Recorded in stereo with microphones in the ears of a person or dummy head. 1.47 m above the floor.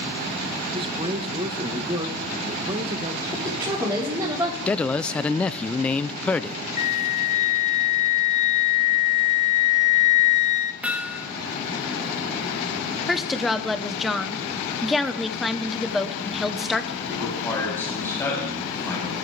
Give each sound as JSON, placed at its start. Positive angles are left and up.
{"t": 0.7, "sound": "a man speaking", "side_deg": -25, "distance_m": 1.3}
{"t": 3.3, "sound": "a woman speaking", "side_deg": -10, "distance_m": 4.0}
{"t": 4.6, "sound": "a man speaking", "side_deg": 10, "distance_m": 0.5}
{"t": 6.8, "sound": "a flute", "side_deg": 35, "distance_m": 0.6}
{"t": 10.8, "sound": "hammering", "side_deg": -5, "distance_m": 1.5}
{"t": 13.1, "sound": "a woman speaking", "side_deg": 5, "distance_m": 1.0}
{"t": 17.1, "sound": "a man speaking", "side_deg": 15, "distance_m": 7.5}